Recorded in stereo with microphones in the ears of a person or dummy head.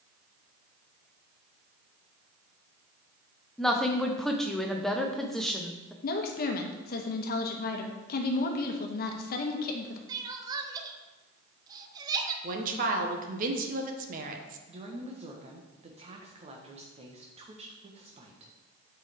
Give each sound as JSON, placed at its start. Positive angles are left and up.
{"t": 3.6, "sound": "a woman speaking", "side_deg": 0, "distance_m": 0.9}
{"t": 6.0, "sound": "a woman speaking", "side_deg": 60, "distance_m": 1.1}
{"t": 10.1, "sound": "crying", "side_deg": -20, "distance_m": 0.6}
{"t": 12.4, "sound": "a woman speaking", "side_deg": -50, "distance_m": 1.2}
{"t": 14.7, "sound": "a woman speaking", "side_deg": -35, "distance_m": 1.1}